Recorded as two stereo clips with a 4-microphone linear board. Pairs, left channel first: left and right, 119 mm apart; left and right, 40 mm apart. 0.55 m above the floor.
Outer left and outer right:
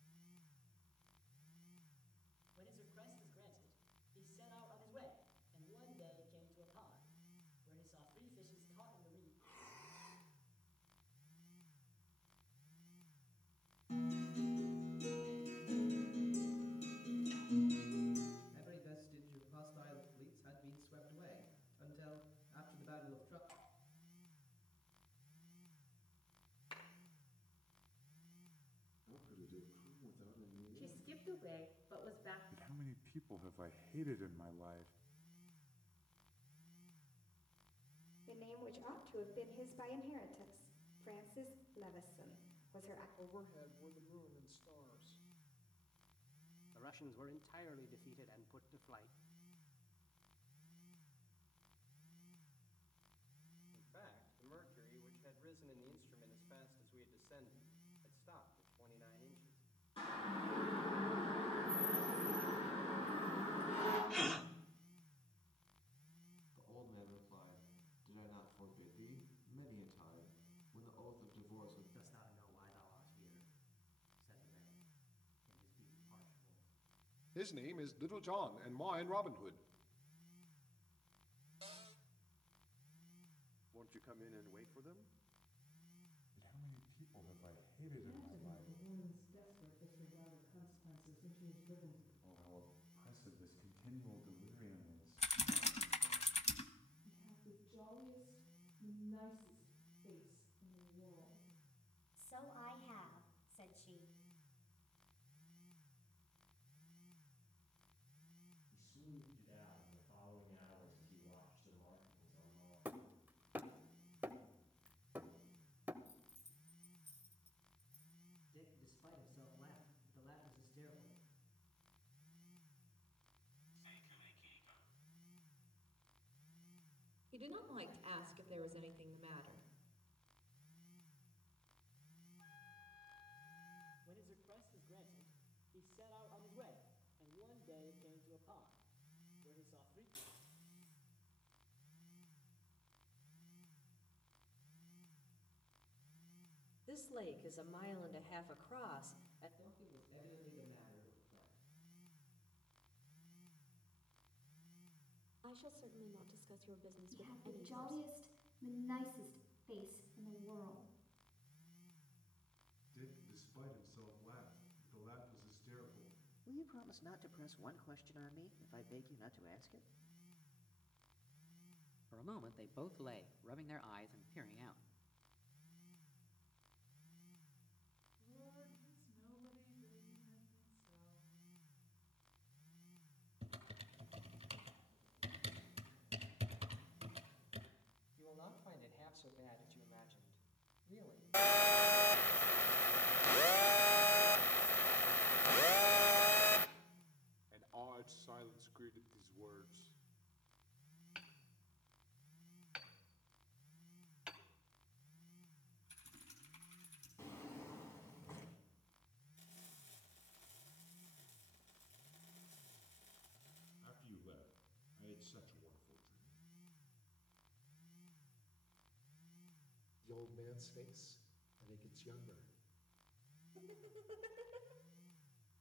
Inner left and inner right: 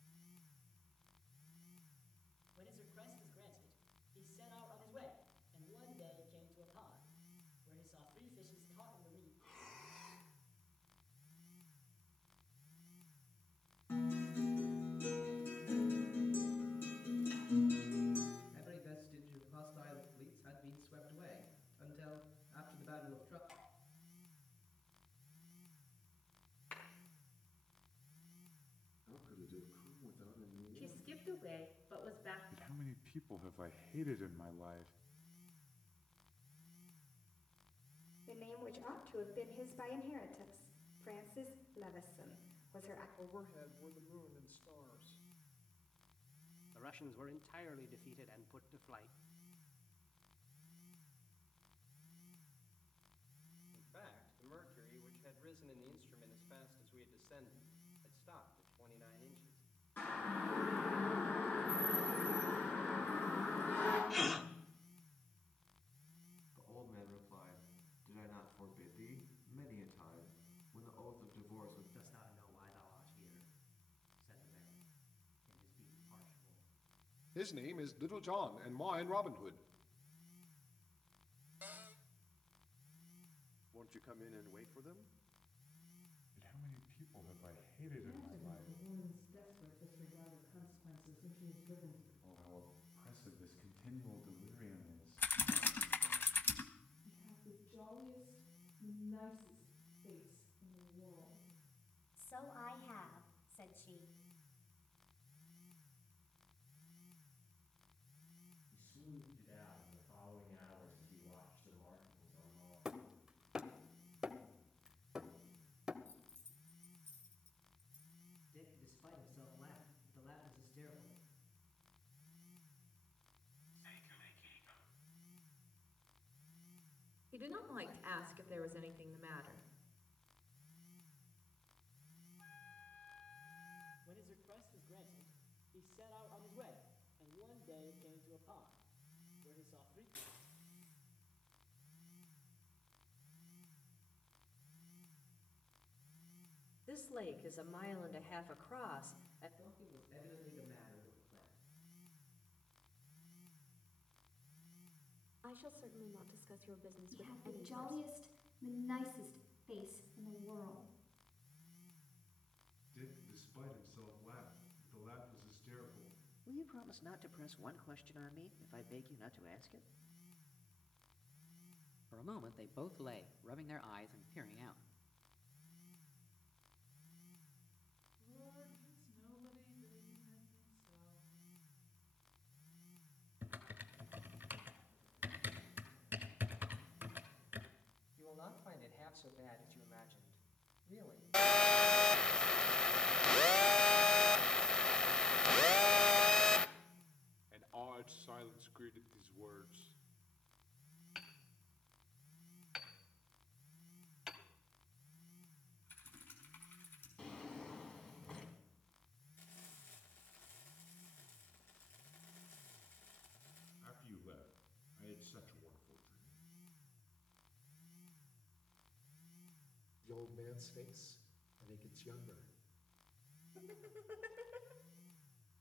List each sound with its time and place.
2.6 s a man speaking: 10° left (ahead or behind), 7.5 m
9.4 s breathing: 15° left (ahead or behind), 3 m
13.9 s a guitar: 70° left (ahead or behind), 5.5 m
18.5 s a man speaking: 40° left (ahead or behind), 7.5 m
23.5 s dripping: 5° right (ahead or behind), 4 m
26.7 s a clap: 45° left (ahead or behind), 5 m
29.1 s a man speaking: 80° left, 5.5 m
30.8 s a woman speaking: 30° left (ahead or behind), 6 m
32.5 s a man speaking: 20° right (ahead or behind), 0.6 m
38.3 s a woman speaking: 55° left (ahead or behind), 1.7 m
43.2 s a woman speaking: 50° left (ahead or behind), 1.4 m
46.7 s a man speaking: 30° left (ahead or behind), 0.7 m
53.7 s a man speaking: 25° left (ahead or behind), 2.5 m
60.0 s a siren: 55° left (ahead or behind), 9.5 m; by 64.0 s 70° left (ahead or behind), 8.5 m
64.1 s a gasp: 5° left (ahead or behind), 1.2 m
66.5 s a man speaking: 60° left (ahead or behind), 5.5 m
71.9 s a man speaking: 30° left (ahead or behind), 4.5 m
77.3 s a man speaking: 5° left (ahead or behind), 0.8 m
81.6 s a cupboard door: 55° right (ahead or behind), 0.7 m
83.7 s a man speaking: 15° right (ahead or behind), 0.8 m
86.3 s a man speaking: 45° left (ahead or behind), 2.5 m
88.0 s a woman speaking: 70° left (ahead or behind), 6 m
92.2 s a man speaking: 35° left (ahead or behind), 3 m
95.2 s typing on a keyboard: 65° left (ahead or behind), 1.1 m
97.0 s a woman speaking: 50° left (ahead or behind), 8 m
102.2 s a woman speaking: 70° left (ahead or behind), 3 m
108.7 s a man speaking: 80° left, 8 m
112.8 s hammering: 15° right (ahead or behind), 1.2 m
116.0 s keys jangling: 85° left, 3.5 m
118.5 s a man speaking: 40° left (ahead or behind), 4.5 m
123.8 s whispering: 65° left (ahead or behind), 3 m
127.3 s a woman speaking: 65° right (ahead or behind), 2.5 m
132.4 s a flute: 40° left (ahead or behind), 1.3 m
134.1 s a man speaking: 15° right (ahead or behind), 1.8 m
140.2 s dishes clattering: 40° left (ahead or behind), 5 m
146.9 s a woman speaking: 45° left (ahead or behind), 1.7 m
149.6 s a man speaking: 65° left (ahead or behind), 8.5 m
155.4 s a woman speaking: 55° right (ahead or behind), 1.7 m
157.1 s a woman speaking: 10° right (ahead or behind), 4.5 m
162.9 s a man speaking: 35° left (ahead or behind), 6 m
166.5 s a man speaking: 30° left (ahead or behind), 0.8 m
172.1 s a man speaking: 5° left (ahead or behind), 0.6 m
178.2 s a woman speaking: 20° left (ahead or behind), 6.5 m
183.4 s typing on a keyboard: 65° right (ahead or behind), 1.3 m
188.2 s a man speaking: 70° left (ahead or behind), 3 m
191.3 s a phone buzzing: 20° left (ahead or behind), 0.6 m
197.5 s a man speaking: 35° right (ahead or behind), 0.9 m
201.2 s hammering: 10° right (ahead or behind), 1.3 m
205.9 s typing on a keyboard: 70° left (ahead or behind), 5 m
207.2 s a drawer: 25° left (ahead or behind), 2.5 m
209.4 s frying: 80° left, 4.5 m
213.8 s a man speaking: 55° left (ahead or behind), 4 m
220.0 s a man speaking: 55° left (ahead or behind), 1.6 m
223.6 s laughter: 55° right (ahead or behind), 2 m